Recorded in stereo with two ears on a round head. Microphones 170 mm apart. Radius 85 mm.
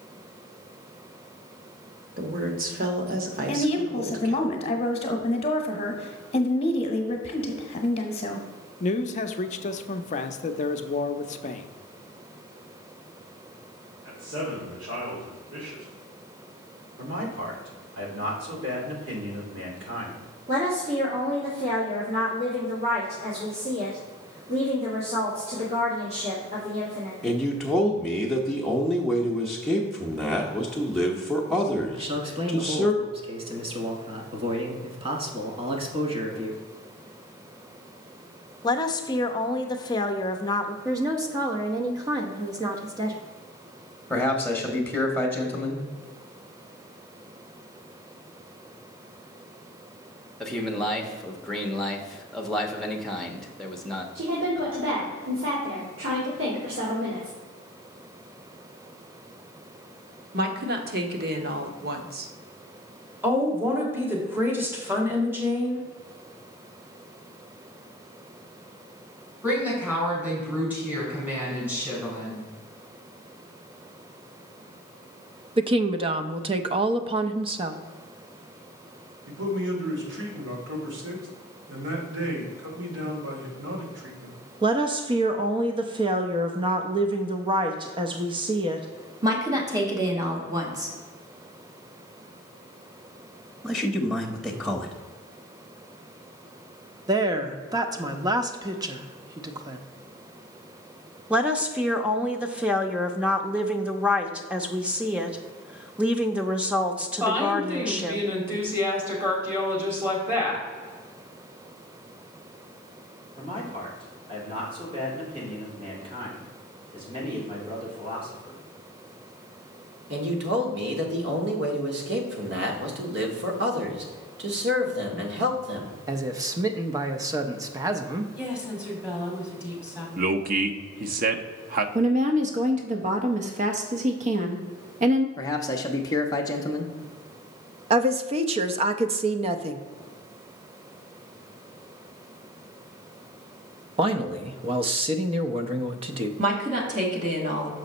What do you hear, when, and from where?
2.2 s a woman speaking: 50° right (ahead or behind), 1.3 m
3.5 s a woman speaking: 35° left (ahead or behind), 1.2 m
8.8 s a man speaking: 40° left (ahead or behind), 0.6 m
14.1 s a man speaking: 80° right, 2 m
17.0 s a man speaking: 70° right (ahead or behind), 2.5 m
20.5 s a woman speaking: 35° right (ahead or behind), 2.0 m
27.2 s a man speaking: centre (ahead or behind), 0.9 m
31.9 s a man speaking: 30° right (ahead or behind), 1.5 m
38.6 s a woman speaking: 20° left (ahead or behind), 0.7 m
40.9 s a woman speaking: 20° right (ahead or behind), 1.0 m
44.1 s a man speaking: 10° left (ahead or behind), 1.2 m
50.4 s a man speaking: centre (ahead or behind), 0.9 m
54.1 s a woman speaking: 75° right (ahead or behind), 2.5 m
60.3 s a woman speaking: 55° right (ahead or behind), 1.2 m
63.2 s a woman speaking: 10° right (ahead or behind), 1.5 m
69.4 s a woman speaking: 10° right (ahead or behind), 3 m
75.6 s a woman speaking: 30° right (ahead or behind), 0.5 m
79.3 s a man speaking: 70° right (ahead or behind), 2.5 m
84.6 s a woman speaking: 25° right (ahead or behind), 0.5 m
89.2 s a woman speaking: 20° right (ahead or behind), 1.4 m
93.6 s a man speaking: 5° right (ahead or behind), 0.8 m
97.1 s a woman speaking: 20° right (ahead or behind), 0.7 m
101.3 s a woman speaking: 5° right (ahead or behind), 0.7 m
107.2 s a woman speaking: 10° right (ahead or behind), 2 m
113.4 s a man speaking: 30° right (ahead or behind), 2.5 m
120.1 s a man speaking: 65° right (ahead or behind), 1.6 m
126.1 s a man speaking: 20° right (ahead or behind), 0.6 m
128.3 s a woman speaking: 5° right (ahead or behind), 2 m
130.2 s a man speaking: 50° right (ahead or behind), 0.8 m
131.9 s a woman speaking: 40° right (ahead or behind), 0.7 m
135.4 s a man speaking: 20° left (ahead or behind), 0.6 m
137.9 s a woman speaking: 30° right (ahead or behind), 0.5 m
144.0 s a man speaking: 30° right (ahead or behind), 0.6 m
146.4 s a woman speaking: 40° right (ahead or behind), 1.8 m